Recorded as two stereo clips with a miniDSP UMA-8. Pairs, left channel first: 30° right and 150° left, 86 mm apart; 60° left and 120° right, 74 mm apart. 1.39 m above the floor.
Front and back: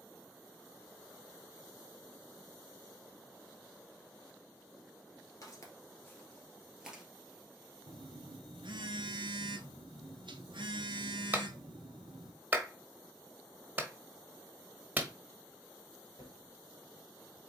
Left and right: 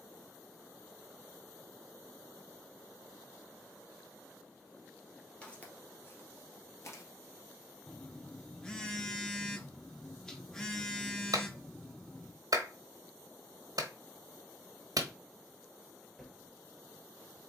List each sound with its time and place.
5.4 s footsteps: 10° right, 2.0 m; by 7.0 s 75° left, 1.7 m
7.9 s a phone buzzing: 140° left, 0.7 m
11.3 s a clap: 140° right, 1.0 m
16.2 s a cupboard door: 25° right, 2.5 m